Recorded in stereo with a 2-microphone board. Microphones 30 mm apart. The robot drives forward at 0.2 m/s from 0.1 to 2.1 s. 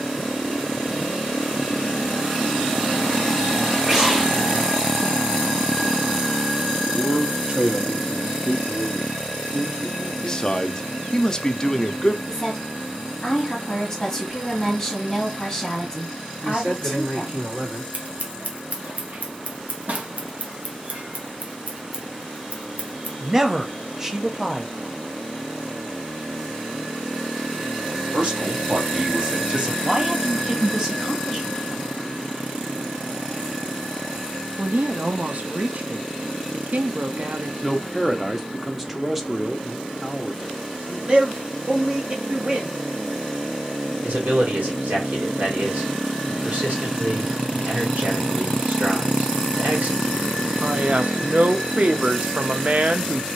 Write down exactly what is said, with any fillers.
Besides, he must be doing a good... He said, I have heard that superior men show no partiality. He I said that in nineteen eleven. Never, she replied. Erskine thought he was anticipating. Why have you hidden this accomplishment from him? When he had almost reached it, the king broke out in... No paradise becomes terrestrial and cowardly. Live only if you win. His ability as executive, that is, persistently, energetically strives to execute. I have no favors from a man whose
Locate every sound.
3.9 s an explosion: 15° right (ahead or behind), 1.2 m
6.8 s a man speaking: 35° right (ahead or behind), 1.1 m
10.2 s a man speaking: 25° left (ahead or behind), 0.5 m
12.3 s a woman speaking: 10° left (ahead or behind), 1.2 m
16.4 s a man speaking: 45° right (ahead or behind), 2 m
17.9 s scissors: 60° right (ahead or behind), 0.7 m
23.2 s a man speaking: 15° right (ahead or behind), 0.6 m
28.1 s a man speaking: 40° right (ahead or behind), 1.8 m
29.8 s a man speaking: 25° right (ahead or behind), 1.2 m
34.6 s a woman speaking: 55° right (ahead or behind), 0.6 m
37.6 s a man speaking: 5° right (ahead or behind), 0.7 m
40.9 s a man speaking: 35° right (ahead or behind), 1.1 m
44.0 s a man speaking: 75° right (ahead or behind), 1.6 m
50.6 s a woman speaking: 50° right (ahead or behind), 0.5 m